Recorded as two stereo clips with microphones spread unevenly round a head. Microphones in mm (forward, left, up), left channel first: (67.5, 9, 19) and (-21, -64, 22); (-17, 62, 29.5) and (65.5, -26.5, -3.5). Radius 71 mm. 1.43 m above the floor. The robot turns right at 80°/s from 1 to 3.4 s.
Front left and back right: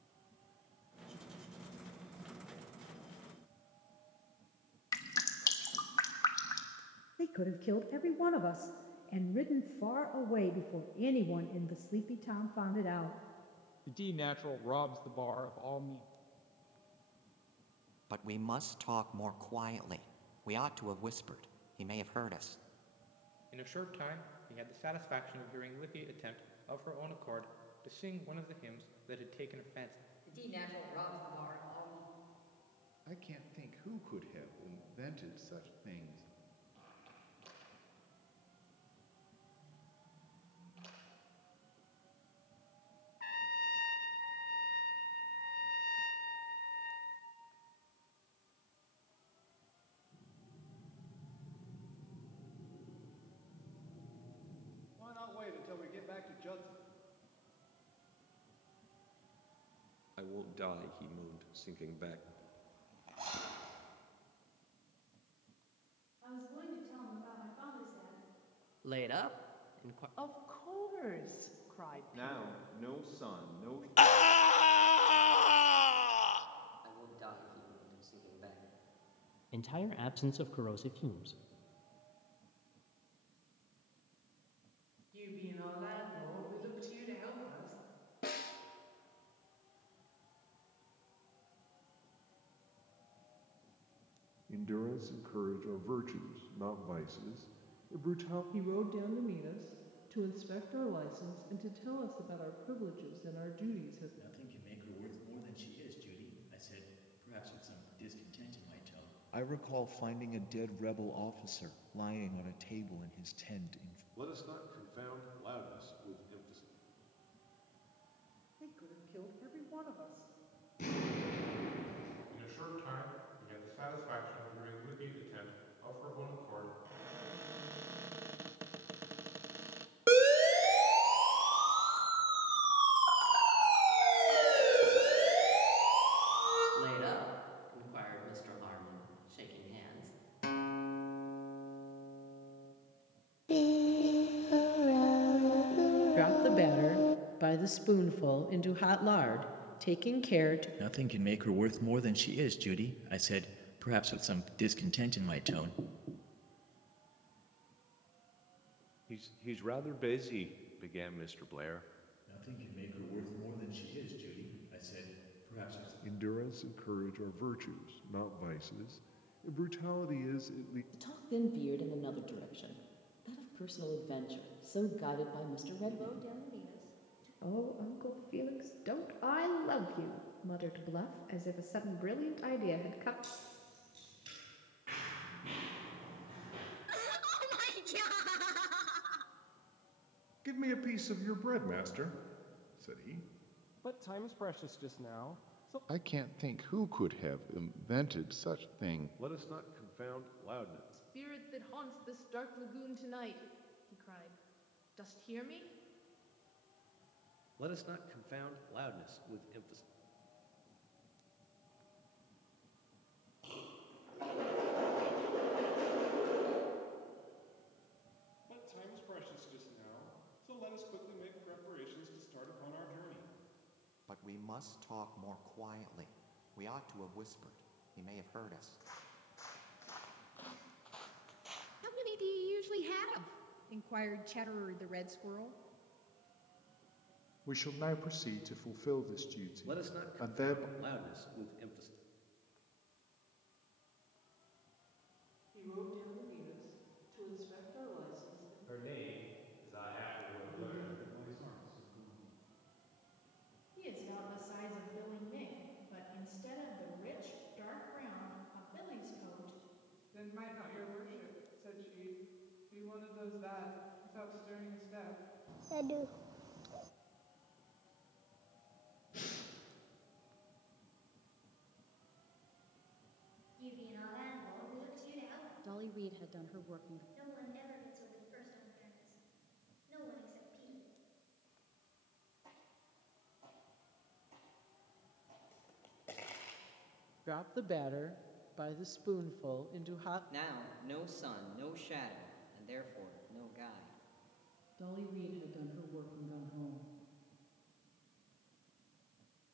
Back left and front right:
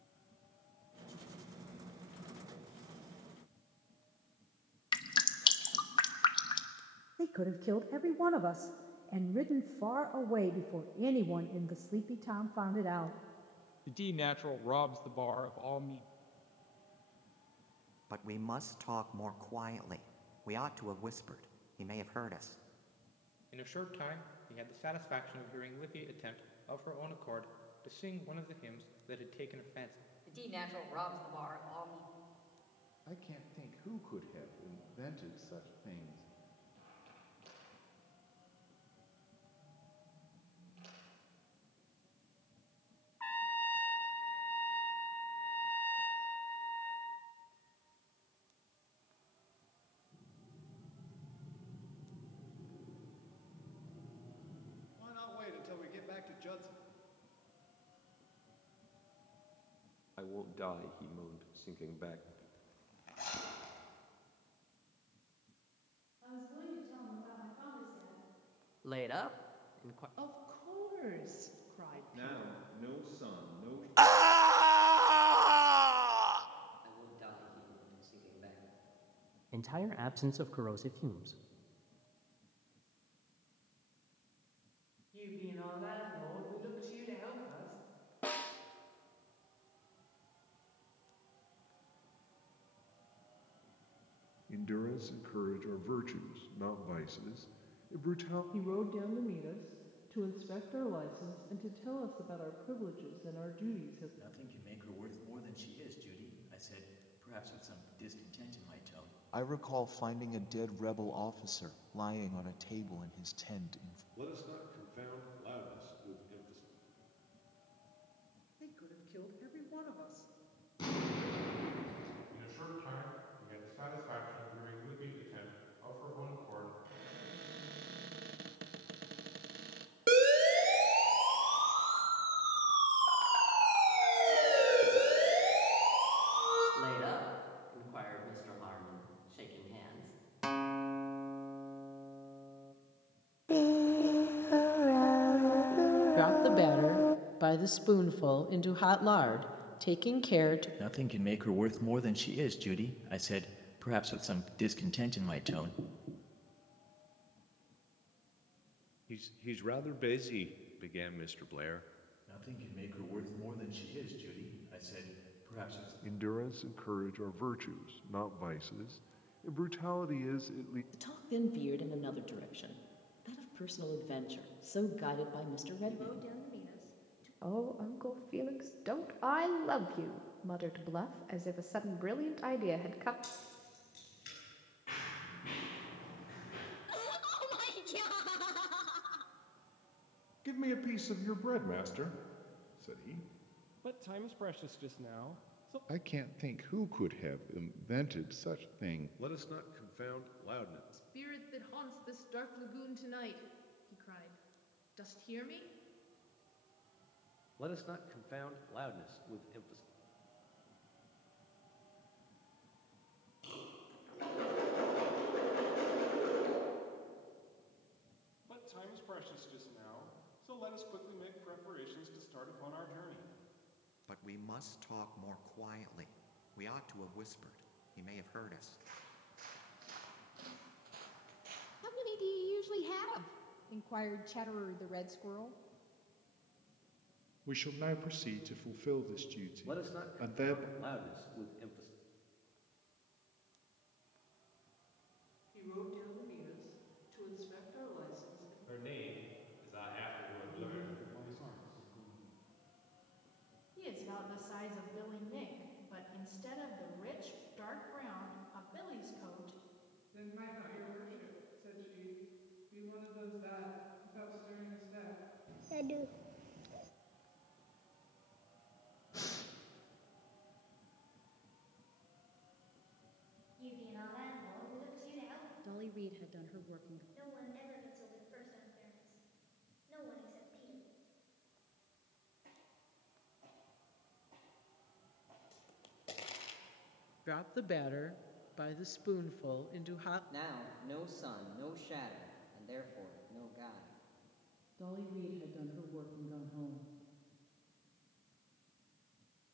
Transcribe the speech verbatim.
They could have killed every one of us and ridden far away before anyone in the sleepy town found it out. The D-natural robs the bar of all meaning. But we must talk more quietly. We ought to have whispered. He may have heard us. In a short time, he had the satisfaction of hearing Livia attempt, of her own accord, to sing one of the hymns that had taken her fancy. The D-natural robs the bar of all meaning. I can't think who could have invented such things. Why not wait until we get back to Judson? I won't die, he moaned, sinking back. I was going to tell him about my father's death. Laid up? Inqu- of course, cried Peter. Now, no son, no... Ah! I won't die, he moaned, sinking back. Entire absence of corrosive fumes. You being our landlord, we look to you to help us. Endurance and courage are virtues, not vices. The brutal... He rode down to meet us, to inspect our license, and to tell us about our privileges and our duties as... Nothing can make her worth more than she is, Judy, I said, perhaps with some discontent in my tone. I recall finding a dead rebel officer lying on a table in his tent in... Let us not confound loudness with emphasis. They could have killed every one of us. In a short time, he had the satisfaction of hearing Livia attempt, of her own accord. Laid up? Inquired Mister Harmon, shaking hands. Drop the batter by the spoonful into hot lard, taking care to... Nothing can make her worth more than she is, Judy, I said, perhaps with some discontent in my tone. He's, he's rather busy, began Mister Blair. Nothing can make her worth more than she is, Judy, I said, perhaps with... Endurance and courage are virtues, not vices. And brutality is at least... The talk then veered in another direction, that of personal adventure, so guided by Mister Redwood. Oh, Uncle Felix, don't I love you, muttered Bluff, as if a sudden brilliant idea had come... Oh my God! Give me a piece of your bread, master, said he. But time is precious just now, so... I can't think who could have invented such thing. Let us not confound loudness. Spirit that haunts this dark lagoon tonight, he cried. Dost hear me? Let us not confound loudness with emphasis. But time is precious just now, so let us quickly make preparations to start upon our journey. But we must talk more quietly. We ought to have whispered. He may have heard us. How many do you usually have? Inquired Chatterer the Red Squirrel. We shall now proceed to fulfill this duty. Let us not confound thereby... loudness with emphasis. He rode down to meet us, to inspect our license. Her name, as I afterward learned, He is about the size of Billy Mink, but instead of the rich, dark brown of Billy's coat... Then might not your worship, said she, be one of those that, without stirring a step... I do. You being our landlord, we look to you to help. Dolly Reed had done her working. No one ever consulted first on fairness. No one except Peter. Drop the batter by the spoonful into hot... Now, no sun, no shadow, and therefore no God. Dolly Reed had done her work and gone home.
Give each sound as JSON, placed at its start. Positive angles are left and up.
{"t": 4.9, "sound": "dripping", "azimuth_deg": 105, "distance_m": 1.0}
{"t": 7.2, "sound": "a woman speaking", "azimuth_deg": 25, "distance_m": 0.8}
{"t": 13.9, "sound": "a woman speaking", "azimuth_deg": 85, "distance_m": 0.5}
{"t": 18.1, "sound": "a man speaking", "azimuth_deg": -105, "distance_m": 0.7}
{"t": 23.5, "sound": "a man speaking", "azimuth_deg": 175, "distance_m": 1.3}
{"t": 30.3, "sound": "a woman speaking", "azimuth_deg": 50, "distance_m": 4.5}
{"t": 33.1, "sound": "a man speaking", "azimuth_deg": -155, "distance_m": 1.7}
{"t": 36.8, "sound": "a squeak", "azimuth_deg": -100, "distance_m": 10.0}
{"t": 43.2, "sound": "a trumpet", "azimuth_deg": 65, "distance_m": 0.9}
{"t": 50.1, "sound": "breathing", "azimuth_deg": 65, "distance_m": 1.3}
{"t": 55.0, "sound": "a man speaking", "azimuth_deg": 120, "distance_m": 2.0}
{"t": 60.2, "sound": "a man speaking", "azimuth_deg": -155, "distance_m": 1.2}
{"t": 62.3, "sound": "a zipper", "azimuth_deg": 160, "distance_m": 5.0}
{"t": 66.2, "sound": "a woman speaking", "azimuth_deg": -105, "distance_m": 8.0}
{"t": 68.8, "sound": "a woman speaking", "azimuth_deg": -130, "distance_m": 0.9}
{"t": 70.2, "sound": "a woman speaking", "azimuth_deg": -40, "distance_m": 2.5}
{"t": 72.1, "sound": "a man speaking", "azimuth_deg": -55, "distance_m": 1.9}
{"t": 74.0, "sound": "a scream", "azimuth_deg": 15, "distance_m": 0.6}
{"t": 76.8, "sound": "a man speaking", "azimuth_deg": -85, "distance_m": 4.5}
{"t": 79.5, "sound": "a man speaking", "azimuth_deg": 10, "distance_m": 0.7}
{"t": 85.1, "sound": "a woman speaking", "azimuth_deg": -150, "distance_m": 5.5}
{"t": 88.2, "sound": "a snare drum", "azimuth_deg": 60, "distance_m": 1.4}
{"t": 94.5, "sound": "a man speaking", "azimuth_deg": 150, "distance_m": 1.3}
{"t": 98.5, "sound": "a woman speaking", "azimuth_deg": -150, "distance_m": 1.3}
{"t": 104.2, "sound": "a man speaking", "azimuth_deg": 65, "distance_m": 3.0}
{"t": 109.3, "sound": "a man speaking", "azimuth_deg": 75, "distance_m": 0.8}
{"t": 114.2, "sound": "a man speaking", "azimuth_deg": -95, "distance_m": 3.0}
{"t": 118.6, "sound": "a woman speaking", "azimuth_deg": 140, "distance_m": 2.5}
{"t": 120.8, "sound": "an explosion", "azimuth_deg": 85, "distance_m": 4.5}
{"t": 122.3, "sound": "a man speaking", "azimuth_deg": -115, "distance_m": 9.5}
{"t": 126.8, "sound": "a cupboard door", "azimuth_deg": -70, "distance_m": 0.9}
{"t": 130.1, "sound": "a siren", "azimuth_deg": -70, "distance_m": 3.0}
{"t": 136.8, "sound": "a woman speaking", "azimuth_deg": -145, "distance_m": 4.5}
{"t": 140.4, "sound": "a guitar", "azimuth_deg": 45, "distance_m": 1.2}
{"t": 143.5, "sound": "singing", "azimuth_deg": 50, "distance_m": 0.5}
{"t": 146.2, "sound": "a woman speaking", "azimuth_deg": 75, "distance_m": 0.9}
{"t": 150.8, "sound": "a man speaking", "azimuth_deg": -140, "distance_m": 0.7}
{"t": 155.5, "sound": "knocking", "azimuth_deg": -85, "distance_m": 0.7}
{"t": 159.1, "sound": "a man speaking", "azimuth_deg": 130, "distance_m": 0.8}
{"t": 162.3, "sound": "a man speaking", "azimuth_deg": 60, "distance_m": 4.0}
{"t": 166.0, "sound": "a man speaking", "azimuth_deg": 50, "distance_m": 0.8}
{"t": 170.9, "sound": "a woman speaking", "azimuth_deg": 95, "distance_m": 2.0}
{"t": 175.9, "sound": "a woman speaking", "azimuth_deg": 155, "distance_m": 2.5}
{"t": 177.4, "sound": "a woman speaking", "azimuth_deg": 40, "distance_m": 1.1}
{"t": 183.2, "sound": "keys jangling", "azimuth_deg": 160, "distance_m": 6.5}
{"t": 184.9, "sound": "running footsteps", "azimuth_deg": 175, "distance_m": 6.0}
{"t": 186.9, "sound": "laughter", "azimuth_deg": -170, "distance_m": 0.5}
{"t": 190.4, "sound": "a man speaking", "azimuth_deg": -175, "distance_m": 1.6}
{"t": 193.8, "sound": "a man speaking", "azimuth_deg": -25, "distance_m": 0.5}
{"t": 195.9, "sound": "a man speaking", "azimuth_deg": -90, "distance_m": 0.5}
{"t": 199.2, "sound": "a man speaking", "azimuth_deg": 140, "distance_m": 1.0}
{"t": 200.9, "sound": "a woman speaking", "azimuth_deg": 130, "distance_m": 1.8}
{"t": 207.6, "sound": "a man speaking", "azimuth_deg": -140, "distance_m": 1.3}
{"t": 213.4, "sound": "a whoosh", "azimuth_deg": 150, "distance_m": 8.5}
{"t": 218.5, "sound": "a man speaking", "azimuth_deg": 80, "distance_m": 3.5}
{"t": 224.1, "sound": "a man speaking", "azimuth_deg": 155, "distance_m": 1.0}
{"t": 228.8, "sound": "footsteps", "azimuth_deg": -25, "distance_m": 4.0}
{"t": 231.8, "sound": "a woman speaking", "azimuth_deg": -170, "distance_m": 0.7}
{"t": 237.5, "sound": "a man speaking", "azimuth_deg": -20, "distance_m": 1.4}
{"t": 239.7, "sound": "a man speaking", "azimuth_deg": -150, "distance_m": 2.0}
{"t": 245.5, "sound": "a woman speaking", "azimuth_deg": 155, "distance_m": 5.0}
{"t": 248.7, "sound": "a man speaking", "azimuth_deg": 110, "distance_m": 5.5}
{"t": 250.4, "sound": "a man speaking", "azimuth_deg": -155, "distance_m": 3.0}
{"t": 253.8, "sound": "a woman speaking", "azimuth_deg": 80, "distance_m": 5.0}
{"t": 260.1, "sound": "a woman speaking", "azimuth_deg": -70, "distance_m": 7.5}
{"t": 265.5, "sound": "a child speaking", "azimuth_deg": -90, "distance_m": 0.5}
{"t": 269.1, "sound": "breathing", "azimuth_deg": 65, "distance_m": 2.0}
{"t": 273.6, "sound": "a woman speaking", "azimuth_deg": -130, "distance_m": 7.5}
{"t": 275.6, "sound": "a woman speaking", "azimuth_deg": -85, "distance_m": 1.3}
{"t": 277.1, "sound": "a woman speaking", "azimuth_deg": -140, "distance_m": 6.5}
{"t": 282.4, "sound": "footsteps", "azimuth_deg": -85, "distance_m": 6.0}
{"t": 285.5, "sound": "a pop", "azimuth_deg": 115, "distance_m": 1.9}
{"t": 287.3, "sound": "a woman speaking", "azimuth_deg": 155, "distance_m": 0.6}
{"t": 290.3, "sound": "a man speaking", "azimuth_deg": -115, "distance_m": 2.0}
{"t": 294.8, "sound": "a woman speaking", "azimuth_deg": -125, "distance_m": 1.8}